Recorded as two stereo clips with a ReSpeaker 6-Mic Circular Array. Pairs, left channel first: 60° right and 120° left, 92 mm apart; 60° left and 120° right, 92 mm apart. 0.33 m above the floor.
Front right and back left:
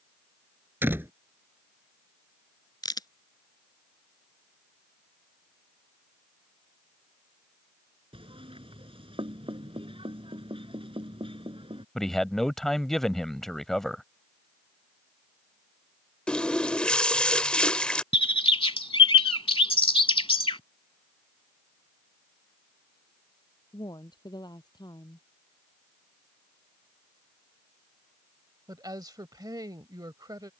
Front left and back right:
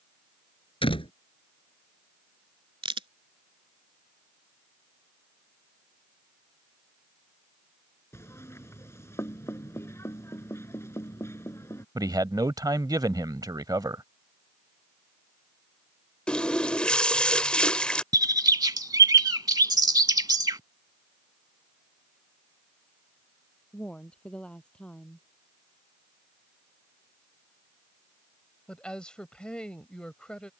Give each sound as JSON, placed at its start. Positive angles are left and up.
{"t": 0.8, "sound": "a door slam", "azimuth_deg": 55}
{"t": 2.8, "sound": "a crack", "azimuth_deg": -100}
{"t": 8.1, "sound": "knocking", "azimuth_deg": 120}
{"t": 11.9, "sound": "a man speaking", "azimuth_deg": -145}
{"t": 16.3, "sound": "a running tap", "azimuth_deg": 0}
{"t": 18.1, "sound": "a bird", "azimuth_deg": -75}
{"t": 23.7, "sound": "a woman speaking", "azimuth_deg": -20}
{"t": 28.7, "sound": "a woman speaking", "azimuth_deg": 135}